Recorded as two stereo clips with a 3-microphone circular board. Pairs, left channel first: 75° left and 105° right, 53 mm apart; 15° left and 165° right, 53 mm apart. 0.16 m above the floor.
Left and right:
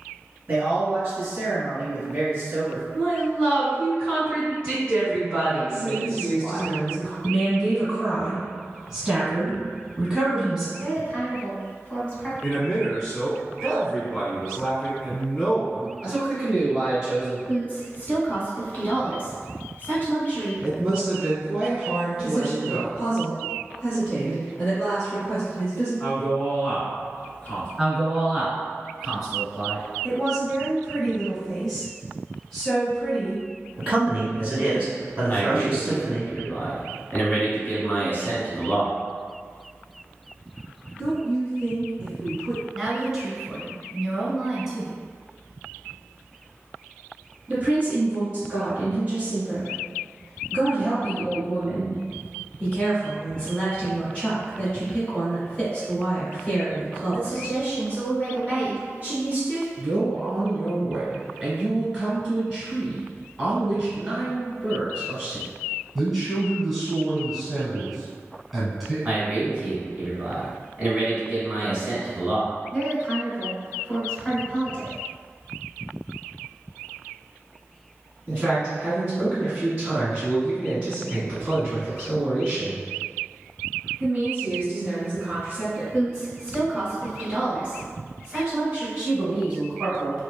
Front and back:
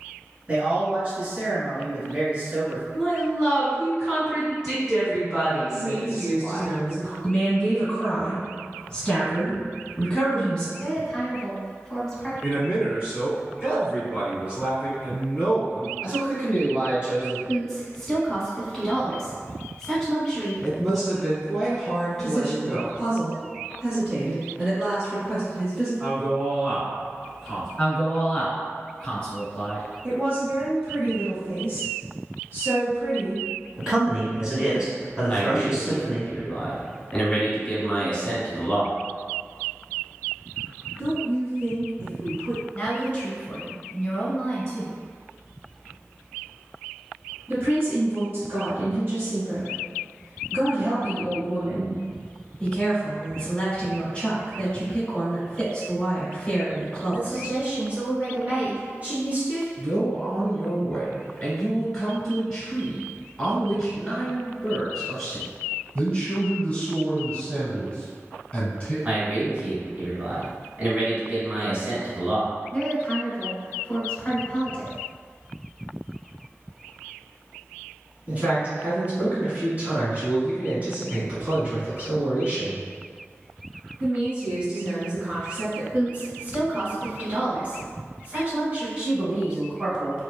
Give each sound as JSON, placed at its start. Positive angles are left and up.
{"t": 0.5, "sound": "a man speaking", "azimuth_deg": -135, "distance_m": 1.3}
{"t": 2.9, "sound": "a woman speaking", "azimuth_deg": 125, "distance_m": 1.8}
{"t": 5.7, "sound": "a woman speaking", "azimuth_deg": -170, "distance_m": 1.6}
{"t": 7.2, "sound": "a woman speaking", "azimuth_deg": -25, "distance_m": 1.2}
{"t": 10.8, "sound": "a woman speaking", "azimuth_deg": 80, "distance_m": 1.1}
{"t": 12.4, "sound": "a man speaking", "azimuth_deg": 150, "distance_m": 1.4}
{"t": 16.0, "sound": "a man speaking", "azimuth_deg": -145, "distance_m": 1.3}
{"t": 17.5, "sound": "a woman speaking", "azimuth_deg": 90, "distance_m": 1.3}
{"t": 20.6, "sound": "a woman speaking", "azimuth_deg": -80, "distance_m": 1.7}
{"t": 22.1, "sound": "a woman speaking", "azimuth_deg": 135, "distance_m": 1.4}
{"t": 26.0, "sound": "a man speaking", "azimuth_deg": 120, "distance_m": 1.3}
{"t": 27.8, "sound": "a man speaking", "azimuth_deg": -25, "distance_m": 1.5}
{"t": 30.0, "sound": "a woman speaking", "azimuth_deg": 155, "distance_m": 2.0}
{"t": 33.8, "sound": "a man speaking", "azimuth_deg": -110, "distance_m": 1.1}
{"t": 35.3, "sound": "a man speaking", "azimuth_deg": 75, "distance_m": 1.3}
{"t": 41.0, "sound": "a woman speaking", "azimuth_deg": -165, "distance_m": 1.9}
{"t": 42.8, "sound": "a woman speaking", "azimuth_deg": -45, "distance_m": 1.1}
{"t": 47.5, "sound": "a woman speaking", "azimuth_deg": -155, "distance_m": 1.3}
{"t": 52.6, "sound": "a woman speaking", "azimuth_deg": 50, "distance_m": 1.4}
{"t": 57.1, "sound": "a woman speaking", "azimuth_deg": -140, "distance_m": 2.0}
{"t": 59.8, "sound": "a man speaking", "azimuth_deg": -45, "distance_m": 1.0}
{"t": 66.0, "sound": "a man speaking", "azimuth_deg": -20, "distance_m": 1.2}
{"t": 69.0, "sound": "a man speaking", "azimuth_deg": -140, "distance_m": 1.1}
{"t": 72.7, "sound": "a woman speaking", "azimuth_deg": 35, "distance_m": 1.4}
{"t": 78.3, "sound": "a man speaking", "azimuth_deg": -140, "distance_m": 1.9}
{"t": 84.0, "sound": "a woman speaking", "azimuth_deg": -115, "distance_m": 1.5}
{"t": 85.9, "sound": "a woman speaking", "azimuth_deg": -160, "distance_m": 1.9}
{"t": 89.0, "sound": "a woman speaking", "azimuth_deg": -140, "distance_m": 1.1}